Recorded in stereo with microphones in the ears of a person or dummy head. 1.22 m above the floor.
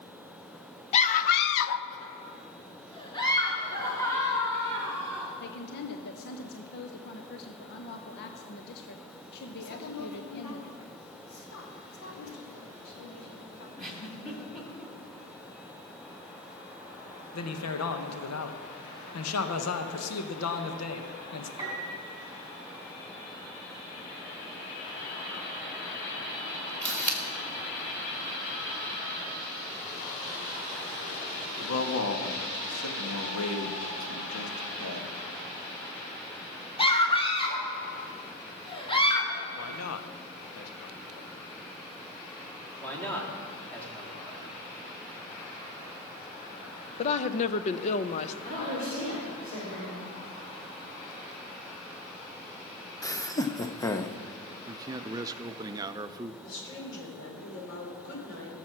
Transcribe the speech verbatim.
They contended that sentence imposed upon a person for unlawful acts in the district should be executed in the Then he fared on into the valley, and Shahrazad perceived the dawn of day, and above all, the sycamore waved its majestic head. Why not? asked my mother. Why not? asked my father. But I have never been ill myself. I don't understand, said Mary. We can't risk opening out our food. The stranger that we allow good night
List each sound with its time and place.
0.9 s a scream: 40° left (ahead or behind), 1.0 m; by 5.3 s centre (ahead or behind), 3 m
5.4 s a woman speaking: 60° left (ahead or behind), 0.9 m
9.6 s a woman speaking: 75° left (ahead or behind), 2.5 m
13.8 s a giggle: 10° left (ahead or behind), 3 m
17.3 s a man speaking: 80° left, 1.0 m
21.6 s a piano: 10° right (ahead or behind), 3.5 m
26.8 s a camera shutter: 15° left (ahead or behind), 2 m
31.6 s a man speaking: 80° left, 1.4 m
36.8 s a scream: 20° left (ahead or behind), 1.9 m
39.5 s a man speaking: 80° left, 1.0 m
42.8 s a man speaking: 20° left (ahead or behind), 2.5 m
47.0 s a woman speaking: 40° left (ahead or behind), 0.6 m
48.5 s a woman speaking: 30° left (ahead or behind), 3.5 m
53.0 s laughter: 10° left (ahead or behind), 0.8 m
54.7 s a man speaking: 15° right (ahead or behind), 0.5 m
56.4 s a woman speaking: 70° left (ahead or behind), 3.5 m